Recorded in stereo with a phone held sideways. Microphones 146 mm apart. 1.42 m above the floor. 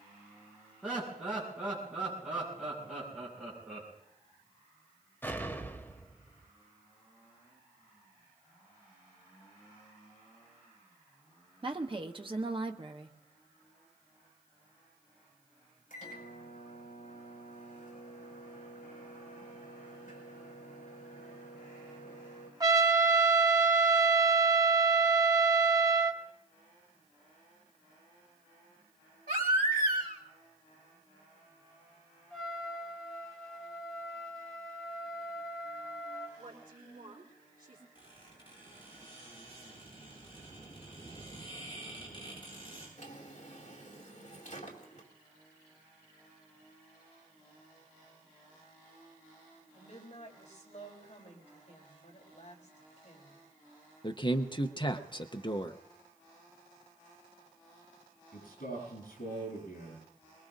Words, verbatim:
Madam Page was in the library. There came two taps at the door. It stopped and swallowed again.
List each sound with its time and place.
0.8 s laughter: 5° right (ahead or behind), 6 m
5.2 s an explosion: 15° left (ahead or behind), 1.2 m
11.6 s a woman speaking: 35° right (ahead or behind), 0.9 m
15.9 s a microwave: 65° left (ahead or behind), 5 m
22.6 s a trumpet: 25° right (ahead or behind), 1.0 m
29.3 s a baby crying: 70° right (ahead or behind), 3 m
32.3 s a trumpet: centre (ahead or behind), 3.5 m
36.4 s a woman speaking: 75° right (ahead or behind), 3 m
38.0 s a squeak: 35° left (ahead or behind), 9.5 m
43.0 s a drawer: 60° left (ahead or behind), 2.5 m
49.7 s a woman speaking: 50° left (ahead or behind), 3.5 m
54.0 s a man speaking: 35° left (ahead or behind), 0.6 m
58.3 s a man speaking: 80° left, 8 m